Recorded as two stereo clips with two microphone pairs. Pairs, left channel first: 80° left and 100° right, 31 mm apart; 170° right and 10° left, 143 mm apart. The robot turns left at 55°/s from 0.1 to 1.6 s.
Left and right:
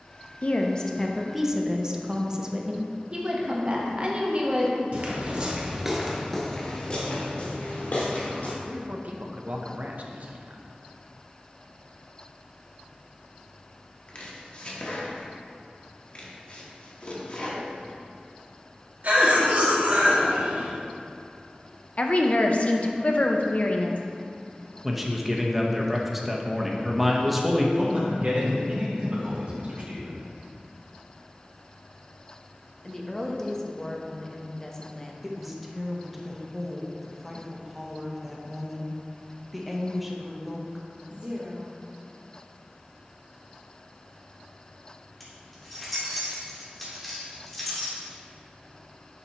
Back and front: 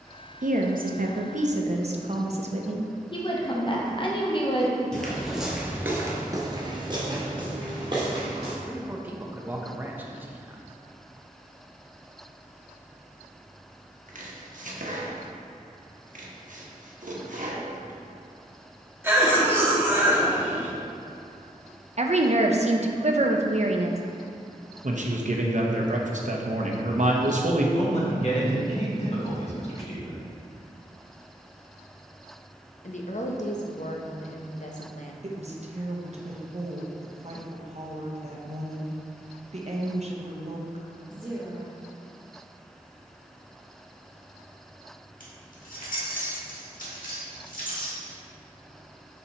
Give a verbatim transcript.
Here Missus Pepper Pizza goes to call Missus Whitney. He would come back. I knew he would. Three or four people could walk a branch in this playground. Every nerve seemed to quiver with weariness. When she was giving them their breakfast that morning, her mind was fully... Hope not get into any difficulties, Mister Stephen. In the early days of work on the incandescent lamp, it was terrible to behold the frightful pallor of that woman, the anguish of her look. Zero.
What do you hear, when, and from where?
0.4 s a woman speaking: 35° left, 0.6 m; by 3.0 s 30° right, 0.6 m
3.1 s a woman speaking: 135° right, 0.8 m
4.9 s footsteps: 90° right, 1.4 m; by 8.5 s 65° left, 2.5 m
8.6 s a man speaking: 70° right, 0.7 m
14.1 s chopping: 35° left, 1.0 m
19.0 s a cough: 65° right, 1.6 m
22.0 s a woman speaking: 45° left, 0.5 m
24.8 s a man speaking: 15° right, 0.8 m
27.8 s a man speaking: 140° right, 1.5 m
32.8 s a woman speaking: 160° left, 0.8 m
35.2 s a woman speaking: 10° right, 0.8 m
41.1 s a woman speaking: 70° right, 1.3 m
45.2 s keys jangling: 170° left, 1.6 m